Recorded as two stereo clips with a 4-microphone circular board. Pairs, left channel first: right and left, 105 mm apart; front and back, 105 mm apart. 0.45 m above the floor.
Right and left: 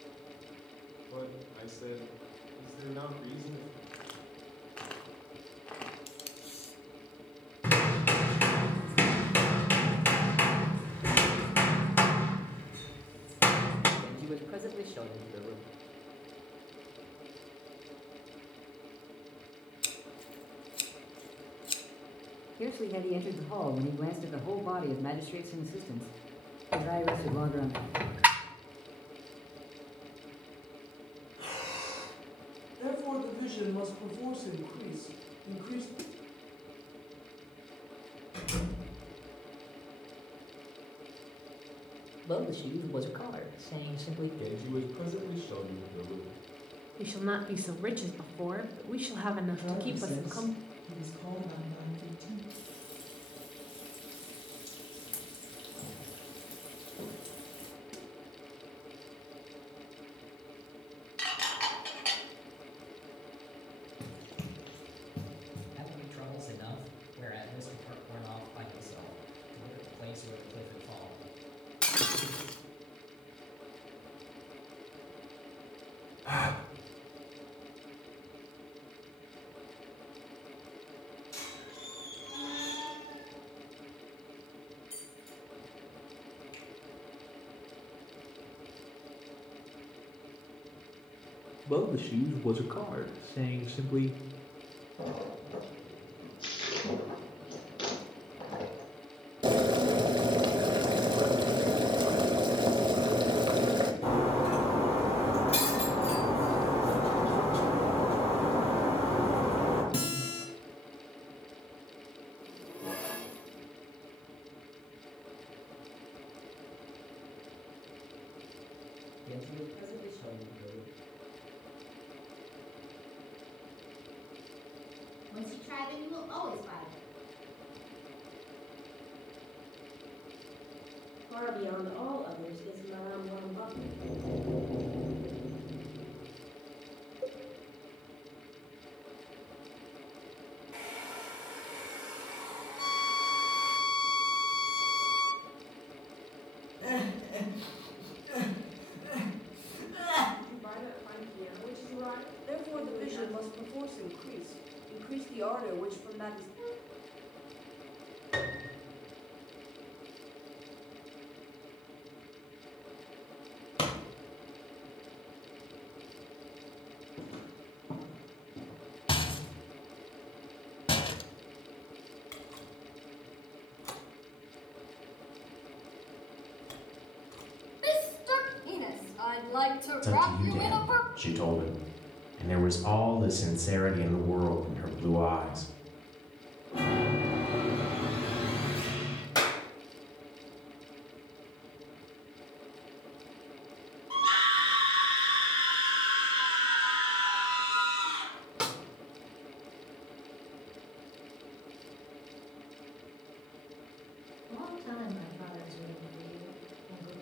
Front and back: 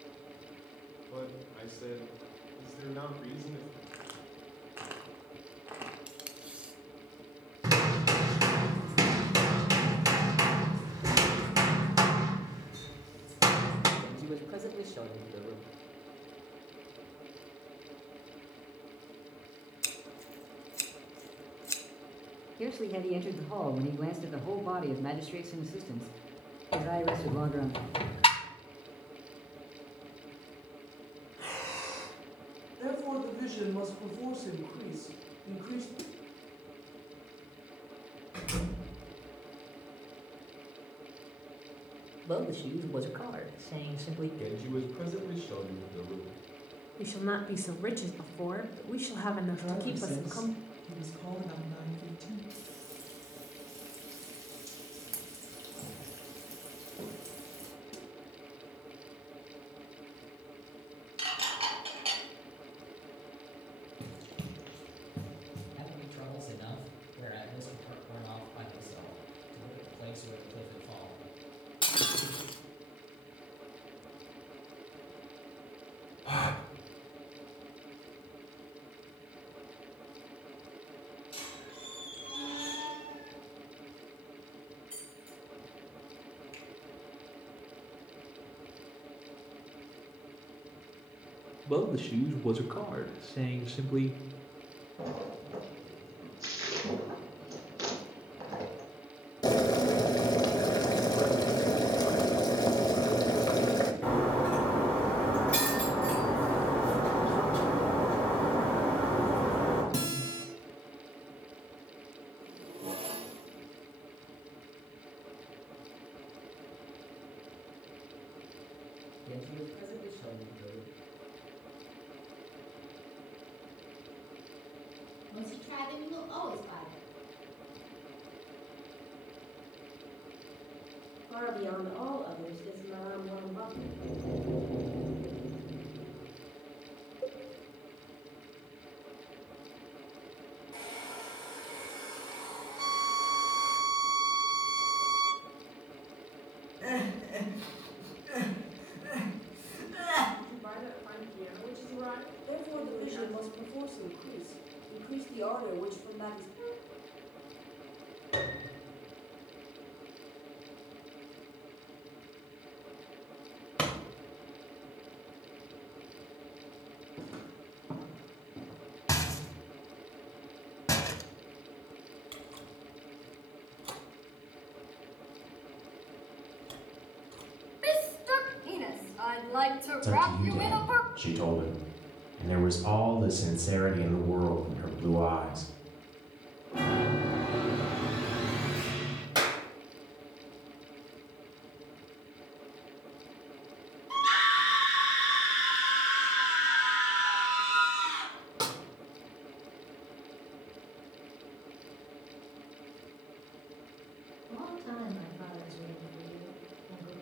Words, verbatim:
But I said, is there not reason? And he would presently show into the room. Scarcely had he entered the hall when he glanced at the whole body of magistrates and assistants. His eye rested longer on Therefore the vision must perforce increase. Increase. Above the shoes was a card, saying simply, and you was presently shown in the room. We shall not be so rich as before, but we shall have enough to keep us in company. He was called on nine fifteen. Above the shoes was a card, saying simply, once you try it, you will always buy it. Far beyond all others is Madame Warren Buffett. Therefore the vision must perforce increase. Increase the order which from that is. Mister Penis, I'd like to wrap you in a purple. She told him. And there was all the sincerity in the world in her blue eyes.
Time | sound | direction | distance
1.1 | a man speaking | 70° right | 1.9 m
3.9 | a crack | 150° right | 0.8 m
6.1 | tape being pulled | 100° right | 0.7 m
7.6 | hammering | 150° right | 1.0 m
14.0 | a man speaking | 155° left | 0.9 m
19.8 | scissors | 60° right | 0.6 m
22.6 | a man speaking | 115° right | 0.7 m
26.7 | a squeak | 20° left | 0.6 m
31.4 | breathing | 65° right | 2 m
32.8 | a woman speaking | 130° right | 3 m
36.0 | a snare drum | 20° left | 1.1 m
38.3 | a door slam | 105° right | 3 m
42.2 | a man speaking | 125° right | 1.1 m
44.4 | a man speaking | 80° right | 2 m
47.0 | a woman speaking | 30° left | 0.8 m
49.5 | a woman speaking | 85° right | 2.5 m
52.5 | frying | 120° right | 1.7 m
57.9 | a snare drum | 5° left | 1.0 m
61.2 | dishes clattering | 160° right | 2 m
64.0 | running footsteps | straight behind | 1.1 m
65.8 | a man speaking | 30° right | 3 m
71.8 | breaking glass | 10° right | 0.6 m
76.2 | a gasp | 20° right | 1.0 m
81.3 | a squeak | 30° right | 2.5 m
84.9 | keys jangling | 80° right | 3 m
86.5 | a finger snap | 125° right | 1.7 m
91.7 | a man speaking | 80° right | 0.8 m
95.0 | a splash | 125° right | 2.5 m
99.4 | boiling | 50° left | 0.7 m
104.0 | breaking glass | 75° right | 3.5 m
109.9 | a guitar | 125° right | 1.9 m
112.4 | a zipper | 165° right | 0.7 m
119.2 | a man speaking | 145° right | 4 m
125.3 | a woman speaking | 15° right | 3 m
131.3 | a woman speaking | 95° right | 4 m
133.7 | knocking | 25° right | 2.5 m
137.2 | a cowbell | 60° left | 1.4 m
140.7 | a hair dryer | 15° left | 1.4 m
142.8 | a violin | 130° right | 0.7 m
146.8 | crying | 115° right | 1.8 m
150.4 | a woman speaking | 125° right | 1.0 m
152.5 | a woman speaking | 10° right | 2 m
156.6 | a flute | 45° right | 3 m
158.3 | a piano | 5° right | 1.5 m
163.8 | a pop | 75° right | 1.5 m
167.2 | footsteps | 115° right | 1.7 m
169.1 | a rattle | 60° right | 0.5 m
172.3 | a camera shutter | 150° right | 1.3 m
177.8 | a shout | 115° right | 1.2 m
180.0 | a man speaking | 145° right | 2.5 m
186.7 | a chime | 80° right | 3 m
189.3 | a clap | 135° right | 1.6 m
194.1 | a scream | 100° left | 1.3 m
198.6 | a snare drum | 170° left | 1.0 m
204.5 | a woman speaking | 130° right | 2 m